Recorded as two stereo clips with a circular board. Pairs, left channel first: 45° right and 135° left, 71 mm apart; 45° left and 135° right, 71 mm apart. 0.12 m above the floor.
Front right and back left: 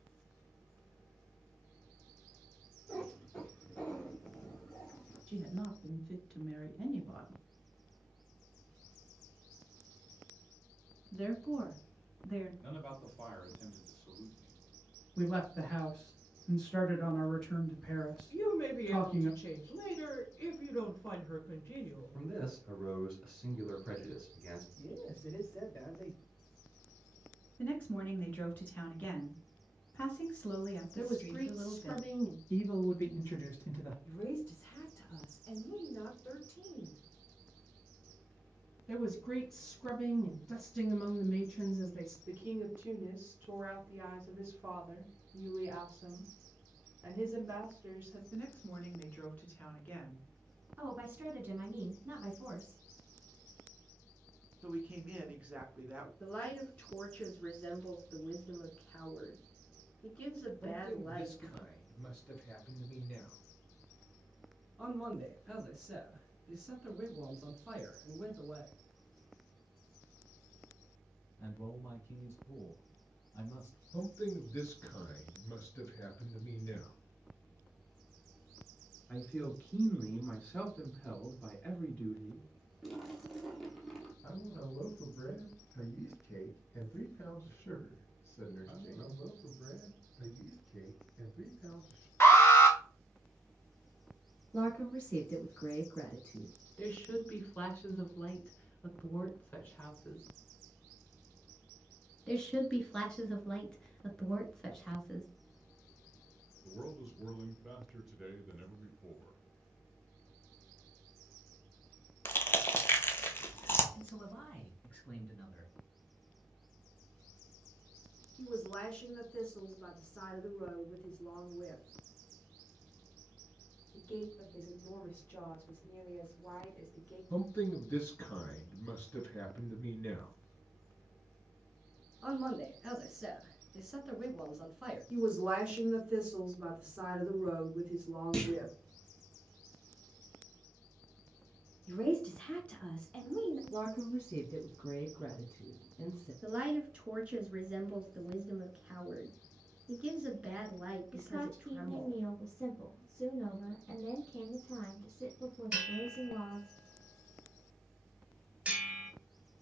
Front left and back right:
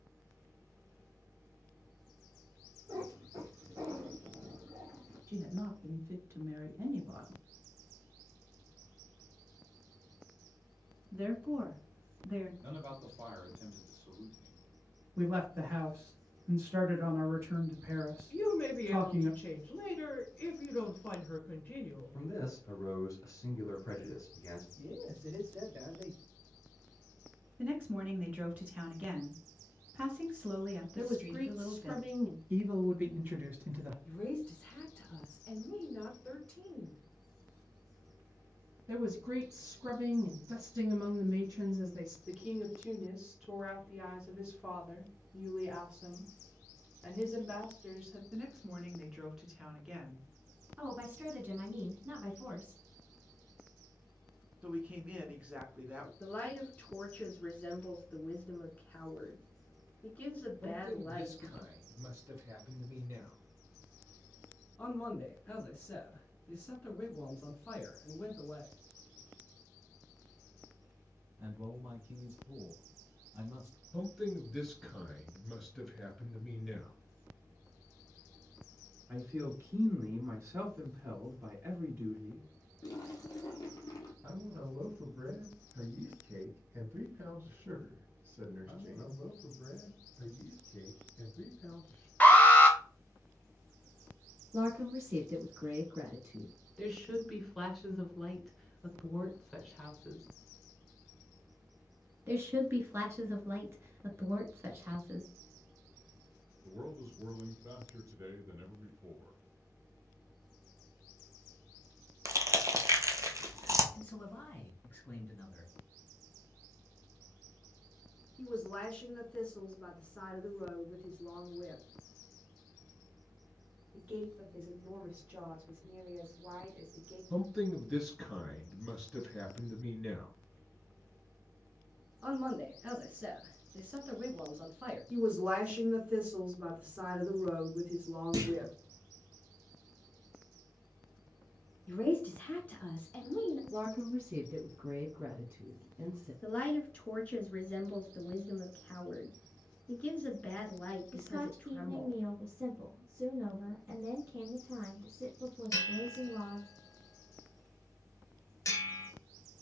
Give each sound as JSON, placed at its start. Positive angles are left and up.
{"t": 2.9, "sound": "a cat meowing", "azimuth_deg": -135, "distance_m": 1.2}
{"t": 5.3, "sound": "a woman speaking", "azimuth_deg": -125, "distance_m": 1.5}
{"t": 11.1, "sound": "a woman speaking", "azimuth_deg": -125, "distance_m": 1.3}
{"t": 12.6, "sound": "a man speaking", "azimuth_deg": -115, "distance_m": 3.0}
{"t": 15.2, "sound": "a man speaking", "azimuth_deg": -120, "distance_m": 1.4}
{"t": 18.3, "sound": "a woman speaking", "azimuth_deg": -5, "distance_m": 1.2}
{"t": 22.1, "sound": "a man speaking", "azimuth_deg": 50, "distance_m": 1.8}
{"t": 24.8, "sound": "a man speaking", "azimuth_deg": -95, "distance_m": 3.0}
{"t": 27.6, "sound": "a woman speaking", "azimuth_deg": -90, "distance_m": 1.2}
{"t": 31.0, "sound": "a woman speaking", "azimuth_deg": -105, "distance_m": 1.2}
{"t": 32.5, "sound": "a man speaking", "azimuth_deg": -80, "distance_m": 2.5}
{"t": 34.0, "sound": "a woman speaking", "azimuth_deg": -20, "distance_m": 1.3}
{"t": 38.9, "sound": "a woman speaking", "azimuth_deg": -130, "distance_m": 2.5}
{"t": 42.3, "sound": "a woman speaking", "azimuth_deg": 150, "distance_m": 1.3}
{"t": 48.3, "sound": "a woman speaking", "azimuth_deg": -60, "distance_m": 1.2}
{"t": 50.8, "sound": "a woman speaking", "azimuth_deg": 175, "distance_m": 1.6}
{"t": 54.6, "sound": "a man speaking", "azimuth_deg": 180, "distance_m": 1.1}
{"t": 56.2, "sound": "a woman speaking", "azimuth_deg": 15, "distance_m": 1.2}
{"t": 60.6, "sound": "a man speaking", "azimuth_deg": -120, "distance_m": 2.5}
{"t": 64.8, "sound": "a man speaking", "azimuth_deg": 50, "distance_m": 1.5}
{"t": 71.4, "sound": "a man speaking", "azimuth_deg": -95, "distance_m": 1.8}
{"t": 73.9, "sound": "a man speaking", "azimuth_deg": -50, "distance_m": 1.5}
{"t": 79.1, "sound": "a man speaking", "azimuth_deg": -110, "distance_m": 2.0}
{"t": 82.8, "sound": "a splash", "azimuth_deg": 45, "distance_m": 1.1}
{"t": 84.2, "sound": "a man speaking", "azimuth_deg": -90, "distance_m": 2.5}
{"t": 88.7, "sound": "a man speaking", "azimuth_deg": 50, "distance_m": 2.0}
{"t": 92.2, "sound": "an alarm", "azimuth_deg": -5, "distance_m": 1.2}
{"t": 94.5, "sound": "a woman speaking", "azimuth_deg": -105, "distance_m": 2.0}
{"t": 96.8, "sound": "a woman speaking", "azimuth_deg": -40, "distance_m": 1.6}
{"t": 102.3, "sound": "a woman speaking", "azimuth_deg": -120, "distance_m": 1.4}
{"t": 106.6, "sound": "a man speaking", "azimuth_deg": -135, "distance_m": 1.7}
{"t": 112.2, "sound": "crushing", "azimuth_deg": -100, "distance_m": 0.6}
{"t": 113.9, "sound": "a man speaking", "azimuth_deg": 10, "distance_m": 1.4}
{"t": 118.4, "sound": "a woman speaking", "azimuth_deg": 5, "distance_m": 1.1}
{"t": 123.9, "sound": "a woman speaking", "azimuth_deg": -85, "distance_m": 2.0}
{"t": 127.3, "sound": "a man speaking", "azimuth_deg": -55, "distance_m": 1.9}
{"t": 132.2, "sound": "a man speaking", "azimuth_deg": -150, "distance_m": 1.1}
{"t": 135.1, "sound": "a woman speaking", "azimuth_deg": -175, "distance_m": 1.4}
{"t": 138.3, "sound": "a clunk", "azimuth_deg": -125, "distance_m": 0.8}
{"t": 141.9, "sound": "a woman speaking", "azimuth_deg": 15, "distance_m": 1.2}
{"t": 143.7, "sound": "a woman speaking", "azimuth_deg": -75, "distance_m": 2.0}
{"t": 146.4, "sound": "a woman speaking", "azimuth_deg": 85, "distance_m": 1.2}
{"t": 151.1, "sound": "a woman speaking", "azimuth_deg": -115, "distance_m": 1.5}
{"t": 155.7, "sound": "a bell", "azimuth_deg": 70, "distance_m": 1.5}